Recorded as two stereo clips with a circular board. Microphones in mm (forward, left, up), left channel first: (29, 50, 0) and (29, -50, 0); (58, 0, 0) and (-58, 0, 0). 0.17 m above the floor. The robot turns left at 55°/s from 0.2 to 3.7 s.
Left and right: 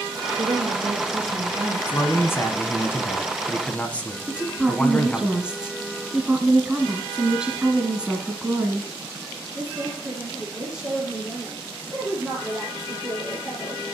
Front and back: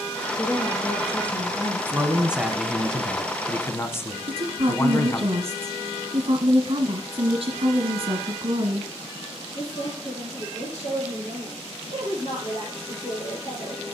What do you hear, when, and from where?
0.4 s a woman speaking: 95° right, 2.5 m; by 1.8 s 170° right, 2.5 m
1.9 s a man speaking: 135° left, 1.0 m; by 5.3 s 30° left, 1.0 m
4.3 s a woman speaking: 170° right, 1.4 m
9.6 s a woman speaking: 10° right, 6.5 m